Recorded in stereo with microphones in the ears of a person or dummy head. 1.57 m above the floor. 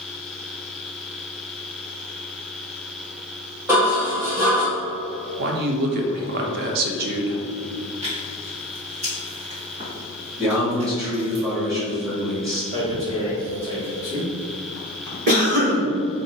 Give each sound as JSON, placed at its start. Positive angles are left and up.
{"t": 3.7, "sound": "dishes clattering", "side_deg": -5, "distance_m": 1.4}
{"t": 5.4, "sound": "a man speaking", "side_deg": -60, "distance_m": 0.6}
{"t": 8.0, "sound": "tearing paper", "side_deg": -35, "distance_m": 1.1}
{"t": 10.4, "sound": "a man speaking", "side_deg": -10, "distance_m": 1.6}
{"t": 12.7, "sound": "tearing paper", "side_deg": -45, "distance_m": 1.5}
{"t": 15.3, "sound": "a cough", "side_deg": -55, "distance_m": 1.5}